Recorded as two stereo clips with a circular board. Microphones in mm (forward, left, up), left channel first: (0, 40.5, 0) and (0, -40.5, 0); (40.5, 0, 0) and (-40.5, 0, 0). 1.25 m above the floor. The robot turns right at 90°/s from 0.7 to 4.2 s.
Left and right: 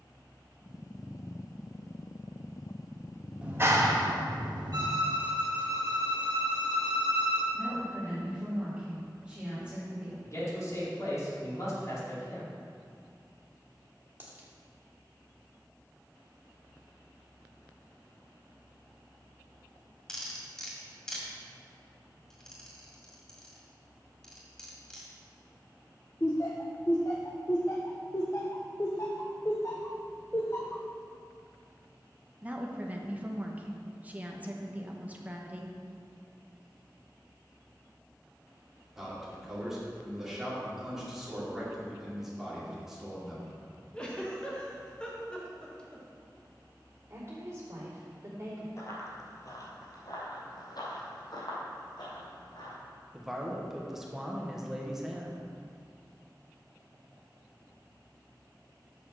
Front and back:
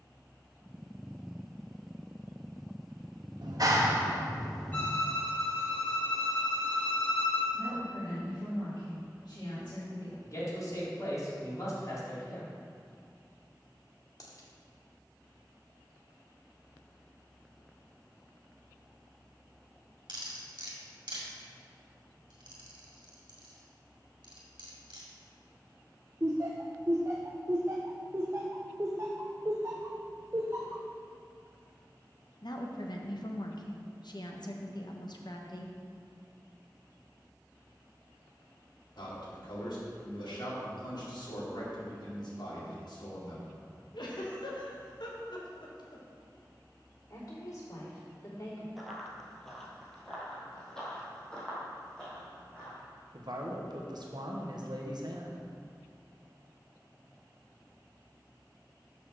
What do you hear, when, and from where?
3.4 s a clap: 165° right, 1.1 m; by 4.9 s 95° right, 1.1 m
4.7 s a violin: 65° right, 2.5 m
7.5 s a woman speaking: 15° right, 2.5 m
10.2 s a man speaking: 45° left, 2.5 m
14.2 s a dropped coin: 30° right, 1.3 m
20.1 s cutlery clinking: 170° left, 1.9 m
26.2 s laughter: 130° left, 0.7 m
32.4 s a woman speaking: 20° right, 0.9 m
39.0 s a man speaking: 5° right, 2.5 m
43.9 s a giggle: 10° left, 1.3 m
47.1 s a woman speaking: 35° right, 3.5 m
48.8 s running footsteps: 90° left, 1.5 m; by 52.7 s 75° left, 3.5 m
53.1 s a man speaking: 175° right, 1.1 m